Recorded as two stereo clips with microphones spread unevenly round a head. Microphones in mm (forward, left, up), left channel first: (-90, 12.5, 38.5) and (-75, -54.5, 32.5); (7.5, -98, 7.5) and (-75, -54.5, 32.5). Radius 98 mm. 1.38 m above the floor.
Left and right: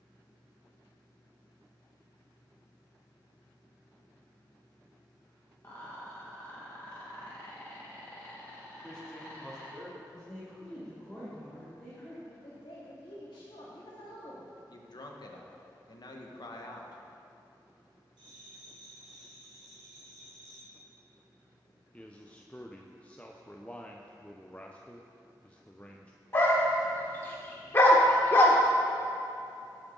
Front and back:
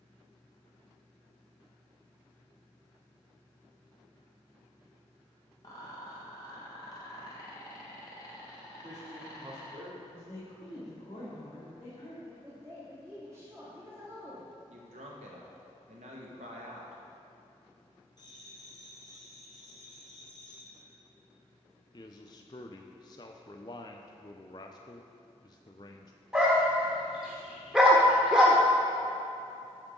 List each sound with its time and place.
5.6 s a rattle: 30° left, 2 m
8.7 s a man speaking: 165° right, 3.5 m
10.1 s a woman speaking: 20° left, 4.5 m
12.3 s a woman speaking: 75° left, 2.5 m
14.7 s a man speaking: 120° left, 1.6 m
18.2 s a bell: 70° right, 3.5 m
21.9 s a man speaking: 25° left, 0.7 m
26.3 s a dog barking: 100° left, 1.1 m